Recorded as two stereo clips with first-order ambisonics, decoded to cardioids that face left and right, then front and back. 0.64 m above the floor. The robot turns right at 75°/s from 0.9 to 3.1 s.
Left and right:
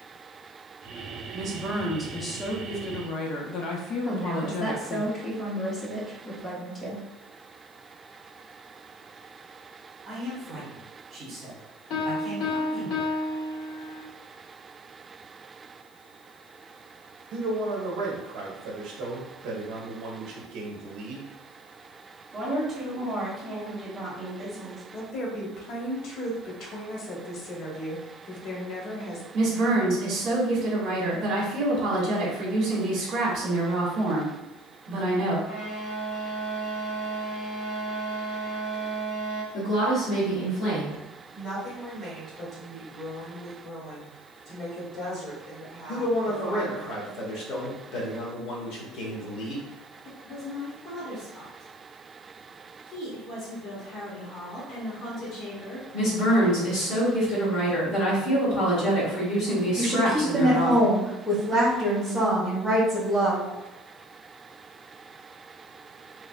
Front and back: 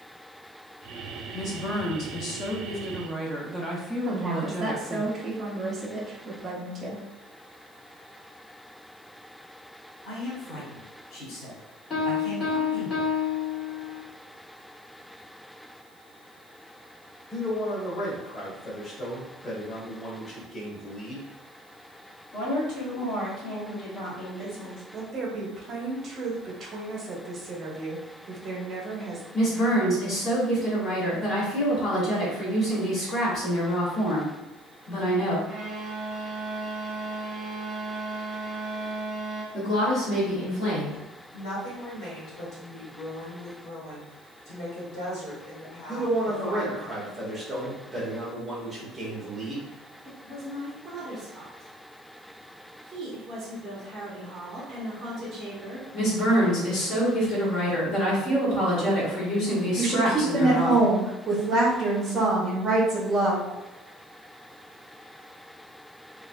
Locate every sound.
1.3 s a woman speaking: 55° right, 0.7 m; by 5.0 s 80° left, 0.7 m
4.0 s a woman speaking: 140° left, 0.7 m
10.1 s a man speaking: 30° right, 1.4 m
11.9 s a piano: 60° left, 0.8 m
17.3 s a man speaking: 65° right, 0.9 m
22.3 s a woman speaking: 10° right, 1.6 m
24.9 s a woman speaking: 125° left, 0.8 m
29.3 s a woman speaking: 50° right, 1.5 m
35.5 s a violin: 105° left, 1.4 m
39.5 s a woman speaking: 50° left, 1.5 m
41.3 s a woman speaking: 30° left, 1.8 m
45.9 s a man speaking: 100° left, 1.1 m
50.0 s a woman speaking: 100° left, 1.0 m
55.9 s a woman speaking: 45° left, 1.9 m
59.8 s a woman speaking: 140° left, 1.2 m